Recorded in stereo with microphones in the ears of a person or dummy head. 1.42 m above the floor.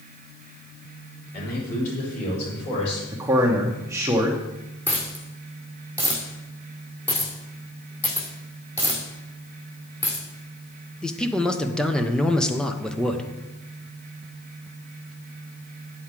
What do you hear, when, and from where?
1.3 s a man speaking: 50° left (ahead or behind), 5 m; by 3.0 s 35° left (ahead or behind), 6 m
3.1 s a man speaking: 15° right (ahead or behind), 0.9 m
4.9 s a dropped coin: 10° left (ahead or behind), 3 m
11.0 s a man speaking: centre (ahead or behind), 0.7 m